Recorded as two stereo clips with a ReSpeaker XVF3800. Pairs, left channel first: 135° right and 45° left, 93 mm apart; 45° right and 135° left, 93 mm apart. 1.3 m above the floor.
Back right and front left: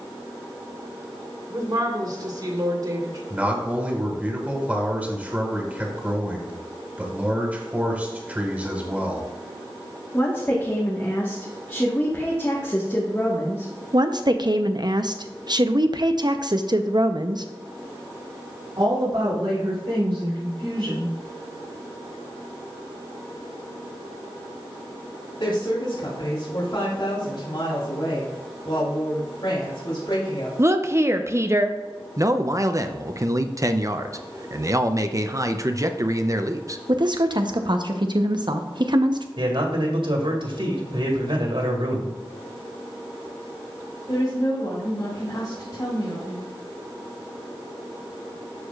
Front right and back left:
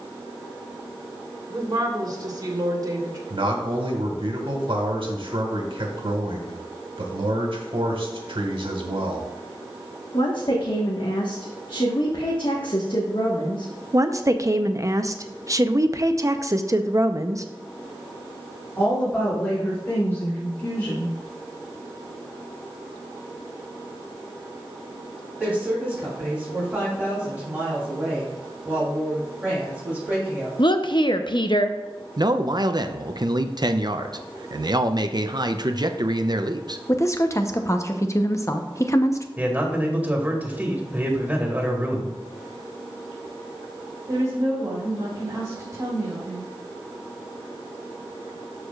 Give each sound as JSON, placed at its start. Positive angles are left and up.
{"t": 1.5, "sound": "a woman speaking", "azimuth_deg": 90, "distance_m": 1.6}
{"t": 3.3, "sound": "a man speaking", "azimuth_deg": 120, "distance_m": 1.8}
{"t": 10.1, "sound": "a woman speaking", "azimuth_deg": -70, "distance_m": 1.4}
{"t": 13.9, "sound": "a woman speaking", "azimuth_deg": 80, "distance_m": 0.7}
{"t": 18.8, "sound": "a woman speaking", "azimuth_deg": 25, "distance_m": 3.5}
{"t": 25.4, "sound": "a woman speaking", "azimuth_deg": -150, "distance_m": 3.0}
{"t": 30.6, "sound": "a woman speaking", "azimuth_deg": -15, "distance_m": 0.7}
{"t": 32.2, "sound": "a man speaking", "azimuth_deg": 95, "distance_m": 0.6}
{"t": 36.9, "sound": "a woman speaking", "azimuth_deg": 10, "distance_m": 0.8}
{"t": 39.4, "sound": "a man speaking", "azimuth_deg": 60, "distance_m": 2.0}
{"t": 44.1, "sound": "a woman speaking", "azimuth_deg": -170, "distance_m": 3.0}